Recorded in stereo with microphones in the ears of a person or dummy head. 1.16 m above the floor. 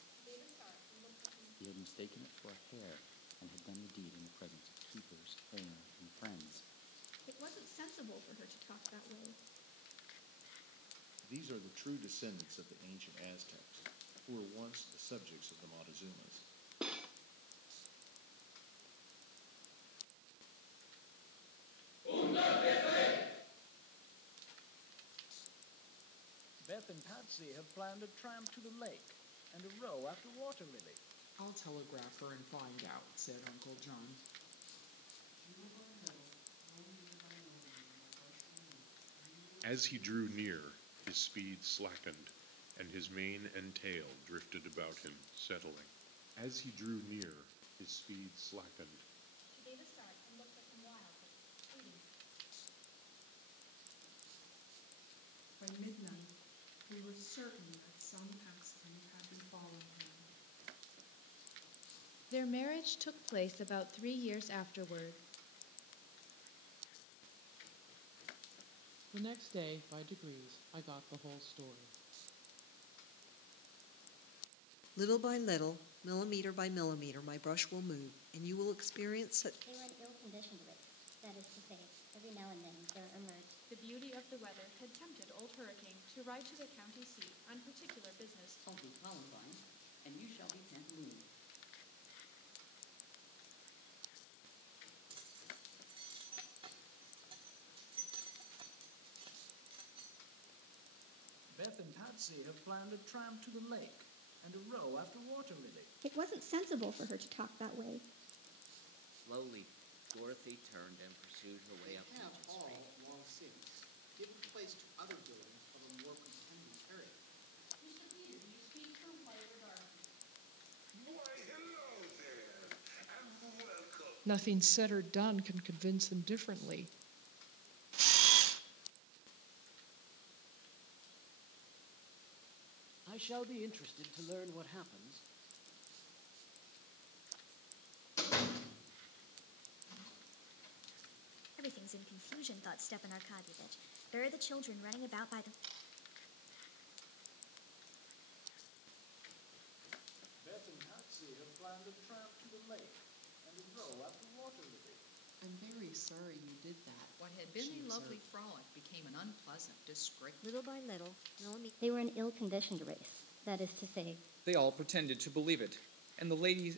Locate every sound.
0.1 s a woman speaking: 20° left (ahead or behind), 4.5 m
1.6 s a man speaking: 35° left (ahead or behind), 0.6 m
7.3 s a woman speaking: 40° left (ahead or behind), 1.8 m
11.2 s a man speaking: 35° right (ahead or behind), 1.0 m
16.8 s cutlery clinking: 10° right (ahead or behind), 0.8 m
22.1 s a shout: 55° left (ahead or behind), 1.0 m
26.6 s a man speaking: 5° left (ahead or behind), 0.8 m
31.4 s a woman speaking: 55° left (ahead or behind), 1.1 m
35.4 s a woman speaking: 50° left (ahead or behind), 8 m
39.6 s a man speaking: 45° right (ahead or behind), 0.5 m
46.4 s a man speaking: 15° right (ahead or behind), 0.6 m
49.5 s a woman speaking: 25° left (ahead or behind), 5 m
55.6 s a woman speaking: 70° left (ahead or behind), 3 m
62.3 s a woman speaking: 40° left (ahead or behind), 0.8 m
69.1 s a woman speaking: 35° right (ahead or behind), 0.5 m
75.0 s a woman speaking: 45° left (ahead or behind), 0.6 m
79.7 s a woman speaking: 15° right (ahead or behind), 2.5 m
83.7 s a woman speaking: centre (ahead or behind), 2 m
88.7 s a man speaking: 40° left (ahead or behind), 2.5 m
95.1 s keys jangling: 25° right (ahead or behind), 1.4 m
101.5 s a man speaking: 80° right, 1.4 m
106.0 s a woman speaking: 25° right (ahead or behind), 0.6 m
109.3 s a man speaking: 60° right (ahead or behind), 0.9 m
111.8 s a man speaking: 75° right (ahead or behind), 2.5 m
117.8 s a woman speaking: 35° left (ahead or behind), 8 m
120.9 s laughter: 50° right (ahead or behind), 1.2 m
124.2 s a woman speaking: 55° right (ahead or behind), 0.6 m
127.9 s a camera shutter: 80° right, 0.7 m
133.1 s a man speaking: 5° right (ahead or behind), 1.0 m
138.2 s a door slam: 15° left (ahead or behind), 3.5 m
141.6 s a woman speaking: 65° left (ahead or behind), 0.8 m
145.6 s a camera shutter: 35° right (ahead or behind), 3.5 m
150.4 s a man speaking: 10° left (ahead or behind), 3.5 m
155.4 s a woman speaking: 70° right (ahead or behind), 1.7 m
157.2 s a woman speaking: 55° left (ahead or behind), 1.4 m
160.4 s a woman speaking: 10° left (ahead or behind), 0.5 m
161.8 s a woman speaking: 5° right (ahead or behind), 0.6 m
164.5 s a man speaking: 40° right (ahead or behind), 0.6 m